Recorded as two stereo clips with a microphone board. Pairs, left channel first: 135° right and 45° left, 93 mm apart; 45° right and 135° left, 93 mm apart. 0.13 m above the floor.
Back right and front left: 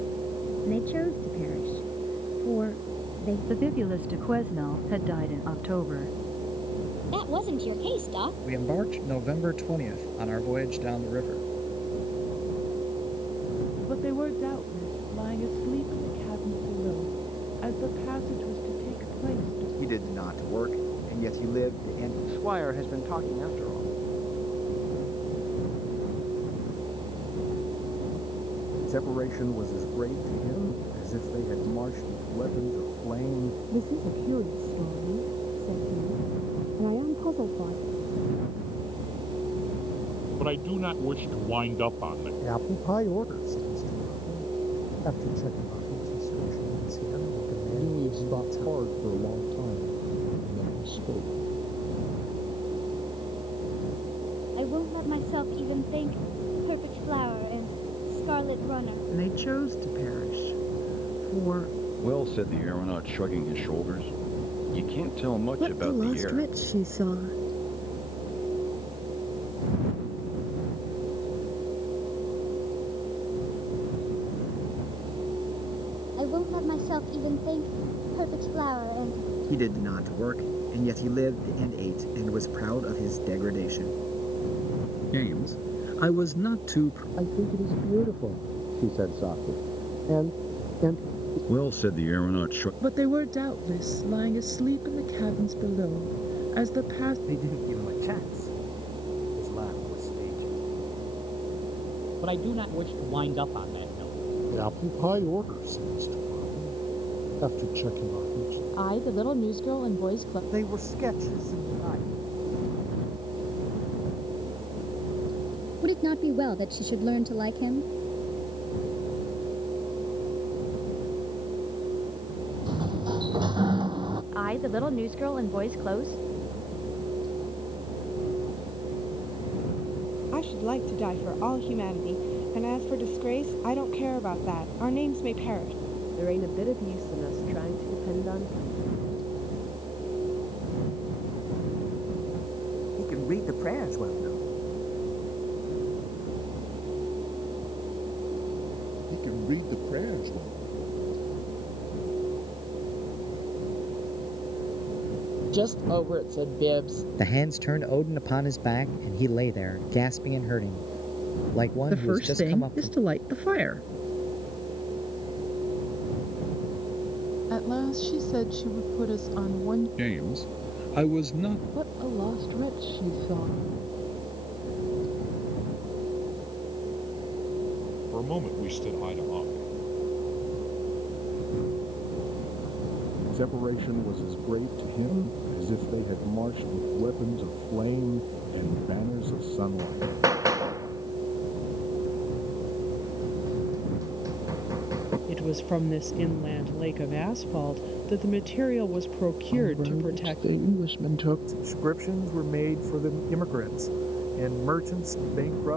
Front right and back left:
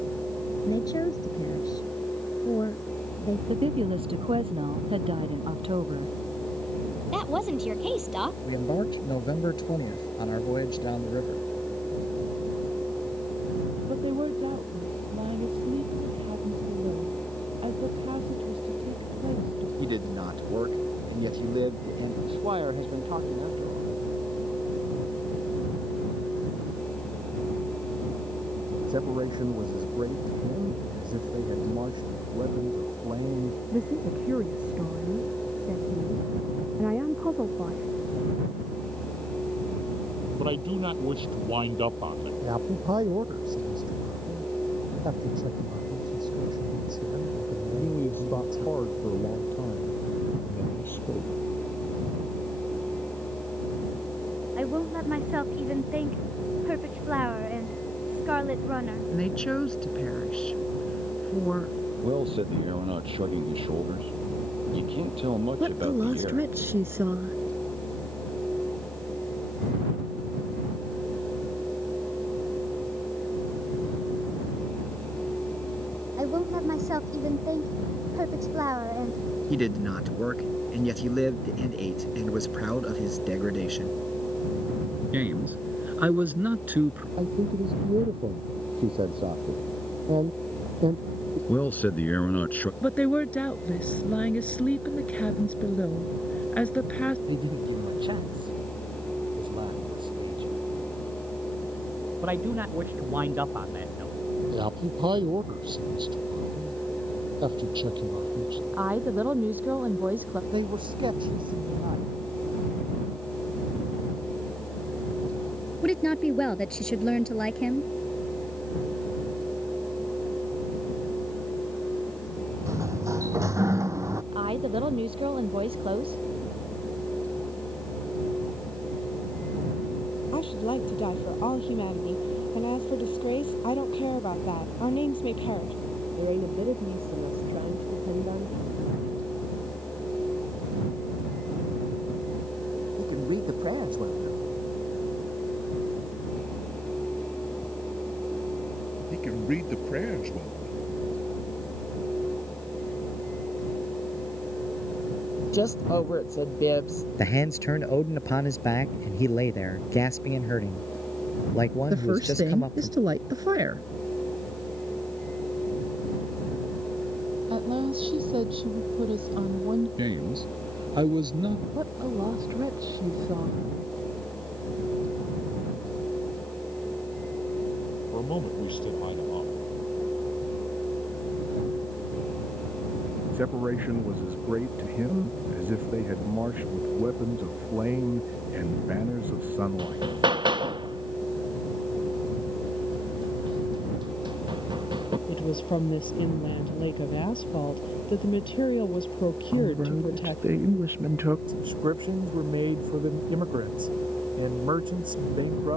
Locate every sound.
0.7 s a woman speaking: 65° right
3.5 s a woman speaking: 120° left
7.1 s a woman speaking: 50° left
8.4 s a man speaking: 35° right
13.9 s a woman speaking: 145° left
19.8 s a man speaking: 170° left
22.2 s a man speaking: 125° left
28.9 s a man speaking: 170° left
33.7 s a woman speaking: 55° left
40.4 s a man speaking: 115° left
42.4 s a man speaking: 170° left
47.7 s a man speaking: 20° left
54.6 s a woman speaking: 60° left
59.1 s a woman speaking: 115° right
62.0 s a man speaking: 145° left
65.6 s a woman speaking: 85° left
76.2 s a woman speaking: 80° left
79.5 s a man speaking: 45° left
85.1 s a man speaking: 170° right
87.2 s a man speaking: 120° left
91.5 s a man speaking: 95° right
92.8 s a woman speaking: 25° left
97.3 s a man speaking: 105° left
102.2 s a man speaking: 65° left
104.5 s a man speaking: 105° left
108.7 s a woman speaking: 155° right
110.5 s a man speaking: 105° left
115.8 s a woman speaking: 35° left
122.7 s a sliding door: 80° left
124.3 s a woman speaking: 120° left
130.3 s a woman speaking: 55° right
136.2 s a woman speaking: 130° left
143.0 s a man speaking: 160° left
149.1 s a man speaking: 35° left
155.5 s a woman speaking: 5° left
157.2 s a man speaking: 95° right
161.9 s a woman speaking: 115° left
167.5 s a woman speaking: 145° left
170.0 s a man speaking: 130° left
171.8 s a woman speaking: 85° left
178.1 s a man speaking: 45° right
183.3 s a man speaking: 65° left
189.8 s hammering: 100° left
195.3 s a woman speaking: 45° right
199.5 s a woman speaking: 70° left
201.5 s a man speaking: 105° left